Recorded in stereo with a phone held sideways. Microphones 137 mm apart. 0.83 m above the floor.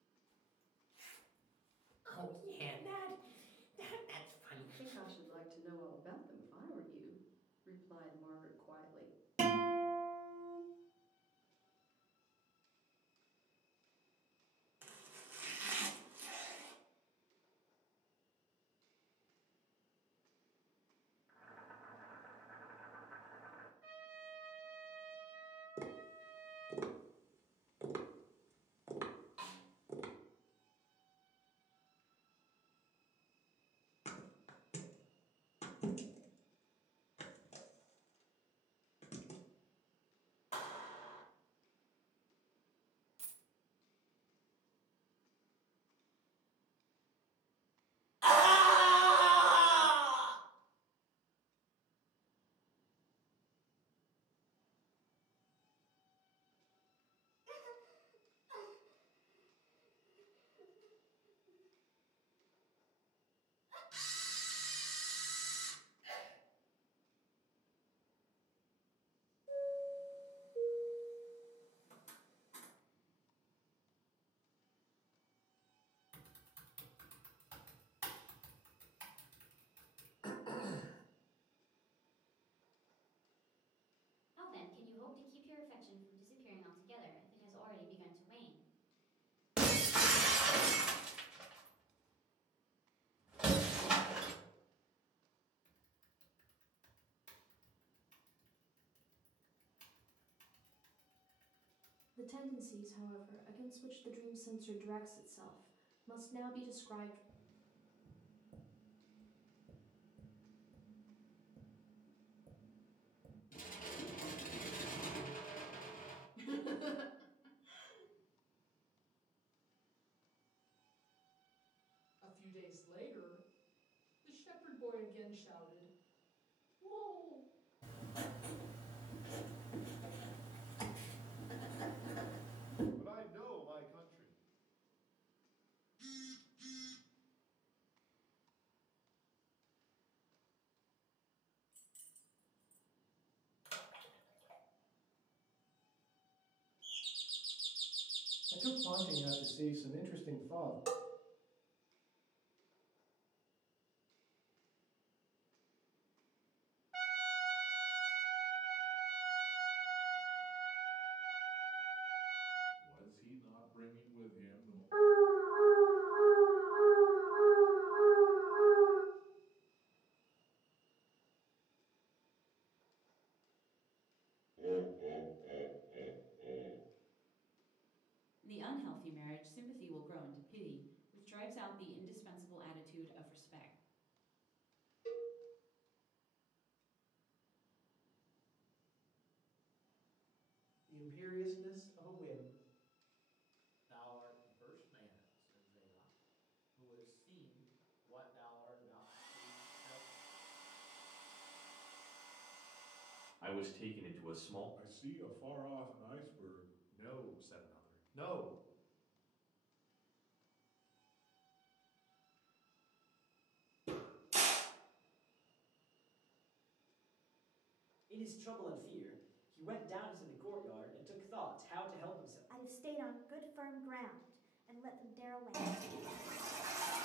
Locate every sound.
0.3 s a zipper: 40° left (ahead or behind), 0.9 m
2.0 s laughter: 10° left (ahead or behind), 0.8 m
4.6 s a woman speaking: 5° right (ahead or behind), 1.0 m
9.4 s a guitar: 65° right (ahead or behind), 0.8 m
14.8 s chopping: 15° right (ahead or behind), 0.5 m
21.3 s boiling: 5° right (ahead or behind), 0.7 m
23.8 s a trumpet: 15° right (ahead or behind), 1.6 m
25.8 s tapping: 20° right (ahead or behind), 0.5 m
29.4 s a snare drum: 10° right (ahead or behind), 1.5 m
34.0 s a thud: 55° left (ahead or behind), 0.5 m
40.5 s a clap: 55° left (ahead or behind), 1.0 m
43.2 s a dropped coin: 50° right (ahead or behind), 0.6 m
48.2 s a scream: 20° left (ahead or behind), 1.2 m
57.5 s a gasp: 55° right (ahead or behind), 1.1 m
63.9 s a camera shutter: 5° left (ahead or behind), 0.7 m
66.0 s a sneeze: 45° left (ahead or behind), 0.8 m
69.5 s a chime: 55° left (ahead or behind), 0.9 m
76.1 s typing on a keyboard: 20° right (ahead or behind), 1.4 m
80.2 s throat clearing: 35° left (ahead or behind), 0.5 m
84.4 s a woman speaking: 50° left (ahead or behind), 1.6 m
89.6 s breaking glass: 5° right (ahead or behind), 0.9 m
95.7 s typing on a keyboard: 65° left (ahead or behind), 1.1 m
102.2 s a woman speaking: 5° left (ahead or behind), 0.8 m
107.3 s tapping: 75° right (ahead or behind), 0.6 m
113.5 s dishes clattering: 85° left, 0.6 m
116.4 s laughter: 35° left (ahead or behind), 0.9 m
122.2 s a woman speaking: 50° left (ahead or behind), 1.2 m
127.8 s writing: 30° left (ahead or behind), 1.3 m
133.0 s a man speaking: 10° right (ahead or behind), 0.9 m
136.0 s a phone buzzing: 5° left (ahead or behind), 0.8 m
141.7 s keys jangling: 70° left (ahead or behind), 0.8 m
143.7 s a splash: 45° left (ahead or behind), 1.0 m
146.8 s a doorbell: 40° right (ahead or behind), 1.5 m
148.5 s a man speaking: 15° right (ahead or behind), 0.9 m
150.9 s a bell: 5° left (ahead or behind), 0.9 m
156.9 s a trumpet: centre (ahead or behind), 0.7 m
162.8 s a man speaking: 60° left (ahead or behind), 1.7 m
164.9 s an alarm: 65° right (ahead or behind), 1.1 m
174.6 s laughter: 65° right (ahead or behind), 0.8 m
178.4 s a woman speaking: 60° left (ahead or behind), 0.9 m
185.1 s a cowbell: 70° left (ahead or behind), 1.3 m
190.9 s a woman speaking: 50° left (ahead or behind), 1.5 m
193.9 s a man speaking: 55° left (ahead or behind), 1.6 m
199.0 s a hair dryer: 40° left (ahead or behind), 1.0 m
203.4 s a man speaking: 15° right (ahead or behind), 0.8 m
204.8 s a man speaking: 30° right (ahead or behind), 0.9 m
206.9 s a man speaking: 35° left (ahead or behind), 0.6 m
213.9 s a crack: 55° right (ahead or behind), 0.5 m
218.1 s a man speaking: 10° right (ahead or behind), 1.3 m
222.5 s a woman speaking: 15° right (ahead or behind), 0.5 m
225.5 s a toilet flushing: 20° right (ahead or behind), 0.7 m